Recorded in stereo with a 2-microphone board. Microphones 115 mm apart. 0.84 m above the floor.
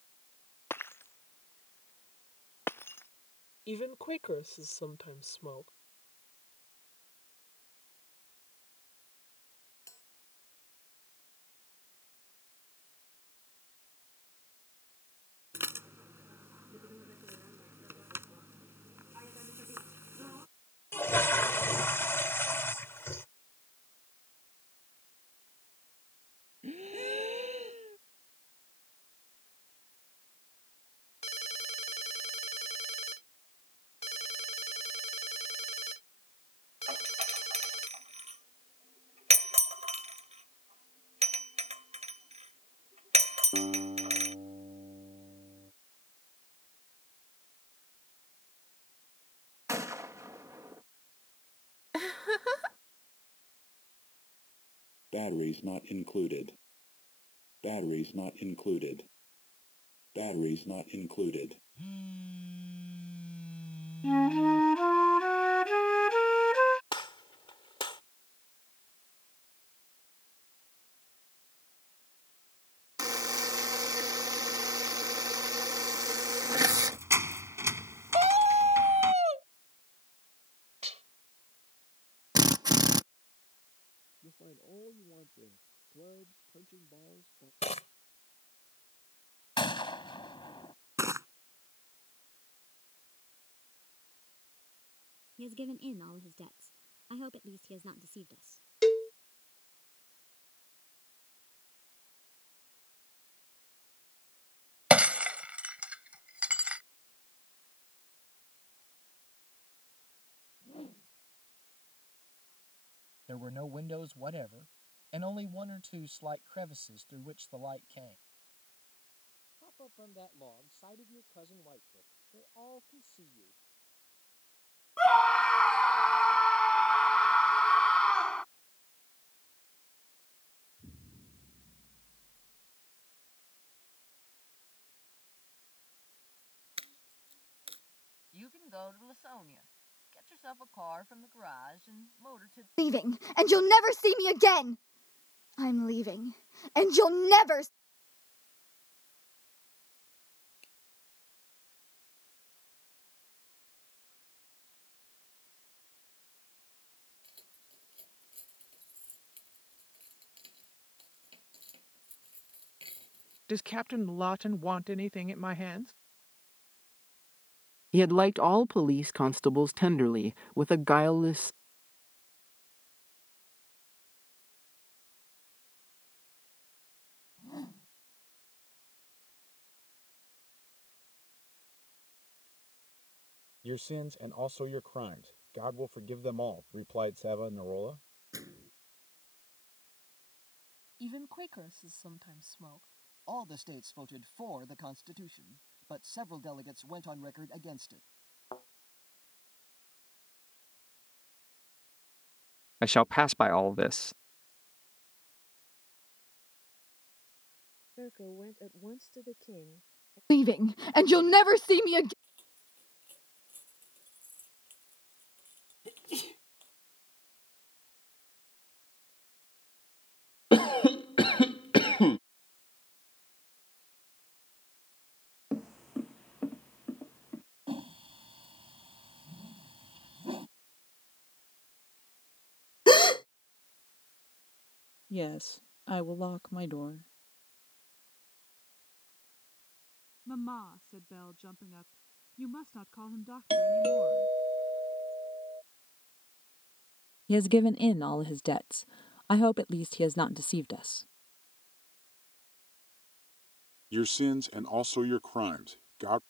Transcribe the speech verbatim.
Even Quakeresses sometimes smoke. Batteries not included. Batteries not included. Batteries not included. You'll find all you want there. Clubs, punching balls, but... He has given in all his debts. I hope at least he has not deceived us. There were no windows whatever, and only one or two slight crevices through which the light came. Hop up on that log side of your cousin Whitefoot, where all can see you. You can go to Lasonia. Get yourself a car from the garage and motor to... Leaving, and you'll never see me again! I'm leaving, and you'll never... Does Captain Lawton want anything at my hands? He had liked all police constables tenderly, with a guileless... Your sins and also your crimes. God will forgive them all, replied Savonarola. Even Quakeresses sometimes smoke. All the states voted for the Constitution, but several delegates went on record against it. I shall pass by all this. Ferko went at once to the king. Leaving, and you'll never see me again! Yes, I will lock my door. Mamma, said Belle, jumping up, you must not call him doctor anymore. He has given in all his debts. I hope at least he has not deceived us. Your sins and also your crimes. God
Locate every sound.
0.7 s breaking glass: 20° left (ahead or behind)
3.7 s a woman speaking: 75° left (ahead or behind)
9.9 s a bell: 25° left (ahead or behind)
15.5 s dishes clattering: 20° right (ahead or behind)
20.9 s a toilet flushing: 20° left (ahead or behind)
26.6 s a gasp: 85° right
31.2 s a ringtone: 65° left (ahead or behind)
36.9 s a doorbell: 80° right
43.5 s a guitar: 75° right (ahead or behind)
49.7 s a gunshot: 25° right (ahead or behind)
51.9 s a giggle: 5° right (ahead or behind)
55.1 s breathing: 65° left (ahead or behind)
61.8 s a phone buzzing: 10° left (ahead or behind)
64.0 s a flute: 10° left (ahead or behind)
66.9 s a gunshot: 45° left (ahead or behind)
73.0 s a buzzer: 35° right (ahead or behind)
76.7 s a squeak: 25° right (ahead or behind)
78.1 s a scream: 80° right
80.8 s dishes clattering: 75° right (ahead or behind)
82.3 s a drill: 35° right (ahead or behind)
84.2 s a man speaking: 75° left (ahead or behind)
87.6 s crushing: 80° left
89.6 s a gunshot: 45° left (ahead or behind)
91.0 s crushing: 25° right (ahead or behind)
95.4 s a woman speaking: 65° right (ahead or behind)
98.8 s a cowbell: 5° left (ahead or behind)
104.9 s breaking glass: 10° right (ahead or behind)
110.6 s a whoosh: 60° left (ahead or behind)
113.3 s a man speaking: 55° right (ahead or behind)
119.6 s a man speaking: 55° left (ahead or behind)
125.0 s a scream: 5° left (ahead or behind)
130.8 s an explosion: centre (ahead or behind)
136.8 s a dropped coin: 60° right (ahead or behind)
138.3 s a woman speaking: 10° right (ahead or behind)
142.8 s a shout: 30° left (ahead or behind)
150.6 s a finger snap: 60° left (ahead or behind)
157.2 s keys jangling: 50° right (ahead or behind)
163.5 s a woman speaking: 10° right (ahead or behind)
167.9 s a man speaking: 15° right (ahead or behind)
177.4 s a whoosh: 35° left (ahead or behind)
183.6 s a man speaking: 80° right
188.3 s a microwave: 30° right (ahead or behind)
191.0 s a woman speaking: 45° right (ahead or behind)
193.3 s a man speaking: 40° right (ahead or behind)
198.5 s a thud: 50° left (ahead or behind)
202.8 s a man speaking: 10° left (ahead or behind)
208.0 s a woman speaking: 30° left (ahead or behind)
210.3 s a shout: 35° left (ahead or behind)
212.2 s keys jangling: 15° right (ahead or behind)
215.8 s a sneeze: 70° left (ahead or behind)
220.5 s a cough: 45° left (ahead or behind)
225.5 s footsteps: 10° right (ahead or behind); by 227.4 s 20° left (ahead or behind)
227.7 s a whoosh: 55° right (ahead or behind)
232.9 s a gasp: 45° left (ahead or behind)
235.1 s a woman speaking: 55° left (ahead or behind)
240.3 s a woman speaking: 10° left (ahead or behind)
243.5 s a doorbell: 60° right (ahead or behind)
247.3 s a woman speaking: 45° left (ahead or behind)
253.9 s a man speaking: 60° right (ahead or behind)